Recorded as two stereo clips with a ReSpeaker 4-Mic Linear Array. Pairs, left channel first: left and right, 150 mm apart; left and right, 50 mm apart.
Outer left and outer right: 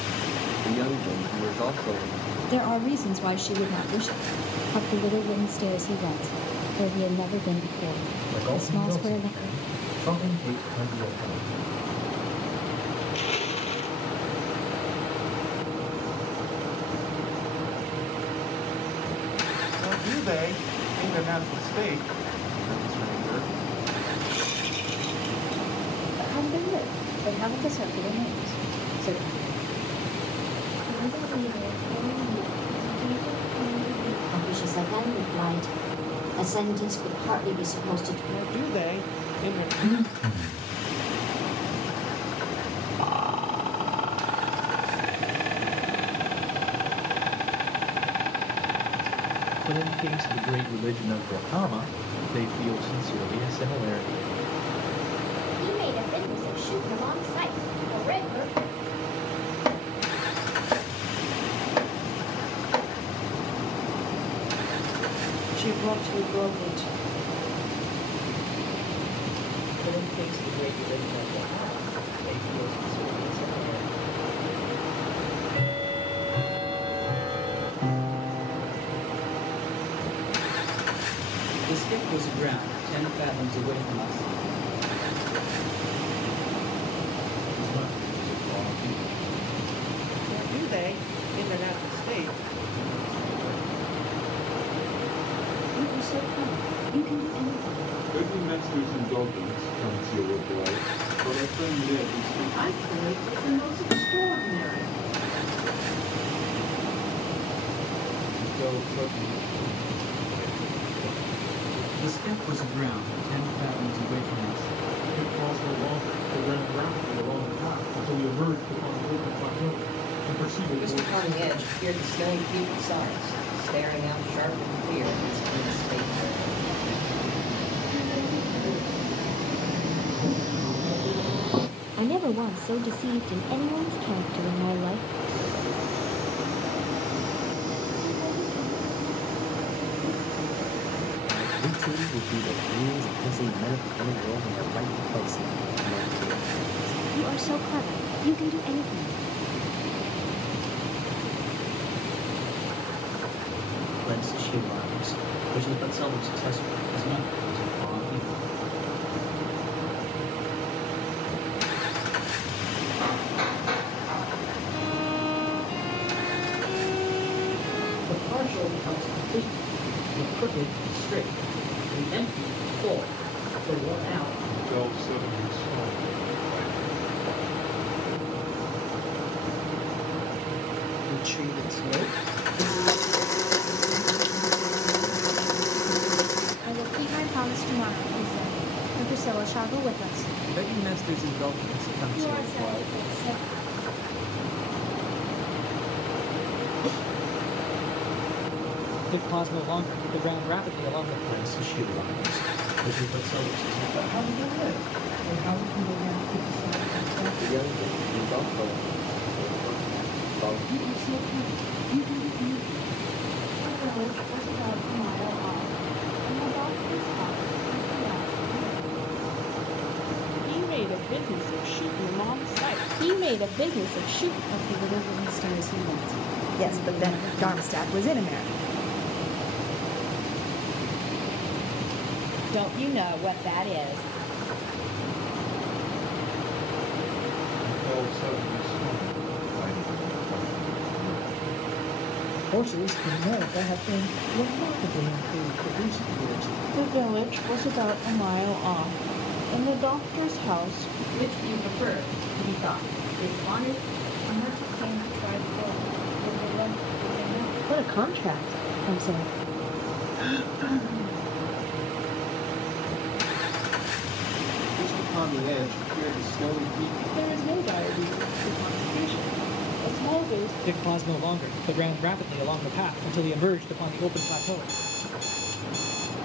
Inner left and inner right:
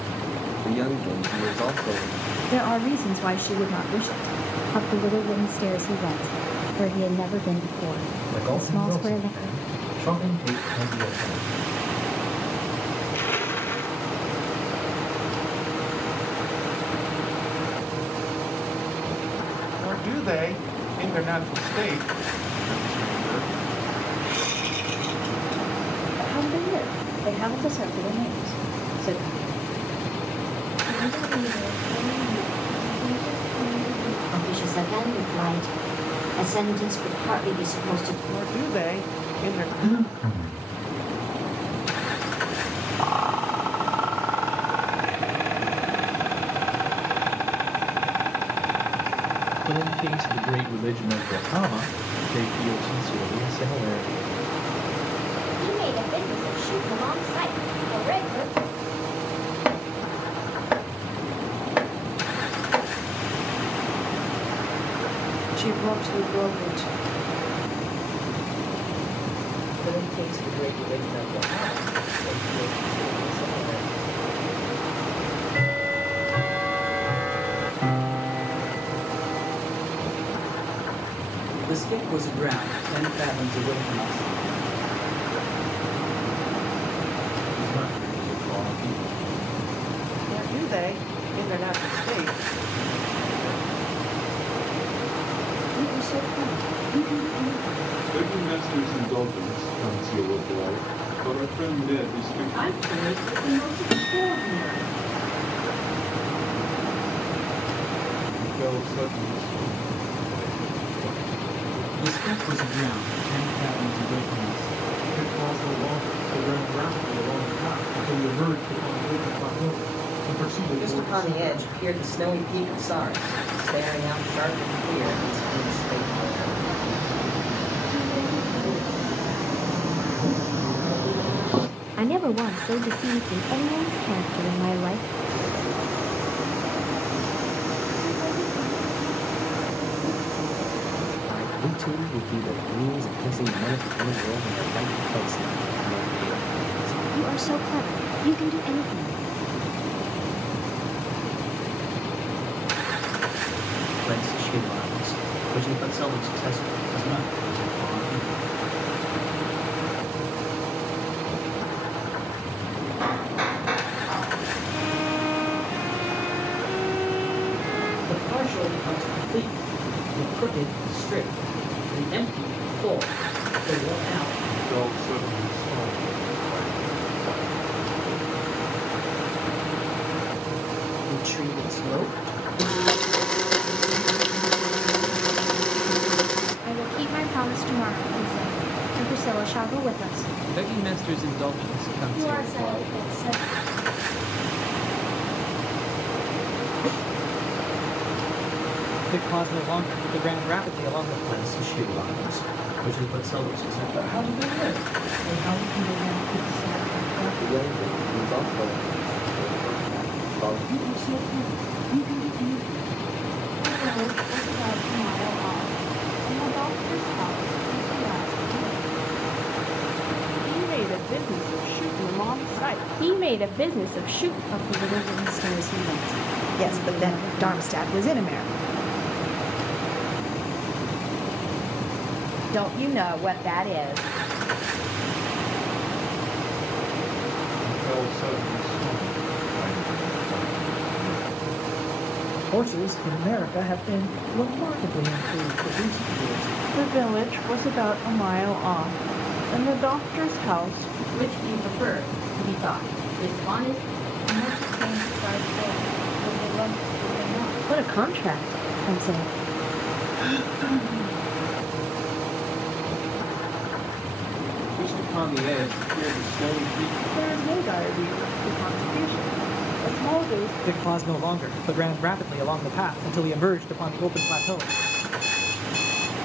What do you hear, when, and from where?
0.6 s a man speaking: 5° left (ahead or behind), 1.1 m
2.5 s a woman speaking: 40° left (ahead or behind), 1.0 m
4.7 s a woman speaking: 35° left (ahead or behind), 0.7 m
8.3 s a man speaking: 30° right (ahead or behind), 4 m
13.0 s crushing: 45° left (ahead or behind), 0.6 m
19.8 s a man speaking: 20° right (ahead or behind), 2.0 m
24.2 s a whoosh: 40° right (ahead or behind), 3 m
26.2 s a woman speaking: 20° right (ahead or behind), 2 m
30.9 s a woman speaking: 15° right (ahead or behind), 2.5 m
34.3 s a woman speaking: 30° right (ahead or behind), 3 m
38.3 s a man speaking: 45° left (ahead or behind), 0.7 m
39.8 s breathing: 10° right (ahead or behind), 2.5 m
43.0 s a rattle: 75° right (ahead or behind), 2.5 m
49.7 s a man speaking: 5° right (ahead or behind), 0.8 m
55.6 s a woman speaking: 55° right (ahead or behind), 5 m
58.6 s chopping: 25° right (ahead or behind), 1.4 m
65.6 s a woman speaking: 5° right (ahead or behind), 1.8 m
69.8 s a man speaking: 70° left (ahead or behind), 1.4 m
75.2 s ticking: 35° right (ahead or behind), 2.5 m
77.8 s a piano: 85° right, 3 m
81.6 s a man speaking: 85° right, 2.5 m
87.6 s a man speaking: 65° right (ahead or behind), 3 m
90.3 s a man speaking: 65° right (ahead or behind), 1.5 m
95.8 s a woman speaking: 60° right (ahead or behind), 5 m
98.1 s a man speaking: 15° right (ahead or behind), 1.9 m
102.5 s a woman speaking: 35° right (ahead or behind), 3 m
103.9 s a guitar: 15° left (ahead or behind), 0.8 m
108.4 s a man speaking: 15° right (ahead or behind), 4 m
111.9 s a man speaking: 25° right (ahead or behind), 4.5 m
115.1 s a man speaking: 30° right (ahead or behind), 3.5 m
120.8 s a man speaking: 70° right (ahead or behind), 3 m
125.0 s footsteps: 50° right (ahead or behind), 7 m; by 131.7 s 30° right (ahead or behind), 1.5 m
132.0 s a woman speaking: 35° right (ahead or behind), 0.7 m
135.3 s footsteps: 35° right (ahead or behind), 2.5 m; by 141.2 s 65° right (ahead or behind), 3.5 m
141.3 s a man speaking: 15° left (ahead or behind), 0.6 m
147.1 s a woman speaking: 5° right (ahead or behind), 0.6 m
154.1 s a man speaking: 35° right (ahead or behind), 3 m
156.9 s a man speaking: 35° right (ahead or behind), 2.5 m
163.0 s hammering: 30° right (ahead or behind), 3.5 m
164.7 s a violin: 35° right (ahead or behind), 6 m
168.1 s a man speaking: 10° right (ahead or behind), 2 m
174.5 s a man speaking: 80° right, 3 m
181.0 s a woman speaking: 60° right (ahead or behind), 1.5 m
182.6 s a blender: 20° left (ahead or behind), 0.5 m
186.7 s a woman speaking: 20° right (ahead or behind), 1.2 m
190.5 s a man speaking: 20° right (ahead or behind), 0.8 m
192.2 s a woman speaking: 70° right (ahead or behind), 3 m
196.8 s a snare drum: 55° right (ahead or behind), 4 m
199.1 s a man speaking: 30° left (ahead or behind), 0.8 m
201.3 s a man speaking: 70° right (ahead or behind), 3.5 m
203.9 s a woman speaking: 40° right (ahead or behind), 5.5 m
205.7 s a woman speaking: 30° right (ahead or behind), 4.5 m
207.4 s a man speaking: 60° right (ahead or behind), 3 m
210.7 s a woman speaking: 55° right (ahead or behind), 7 m
213.6 s a woman speaking: 45° right (ahead or behind), 5.5 m
220.5 s a woman speaking: 45° left (ahead or behind), 0.6 m
223.0 s a woman speaking: 35° right (ahead or behind), 0.8 m
224.5 s a woman speaking: 65° left (ahead or behind), 1.1 m
226.6 s a woman speaking: 15° left (ahead or behind), 0.9 m
232.5 s a woman speaking: 45° right (ahead or behind), 0.7 m
237.6 s a man speaking: 35° right (ahead or behind), 6 m
242.3 s a man speaking: 50° left (ahead or behind), 1.2 m
246.8 s a woman speaking: 40° right (ahead or behind), 0.8 m
251.2 s a man speaking: 45° right (ahead or behind), 5.5 m
254.3 s a woman speaking: 60° right (ahead or behind), 1.7 m
257.7 s a woman speaking: 30° right (ahead or behind), 0.9 m
260.2 s throat clearing: 5° right (ahead or behind), 1.7 m
264.8 s a man speaking: 30° right (ahead or behind), 2.5 m
267.0 s a woman speaking: 50° left (ahead or behind), 1.0 m
270.6 s a man speaking: 55° left (ahead or behind), 0.6 m
274.1 s an alarm clock: 45° right (ahead or behind), 6.5 m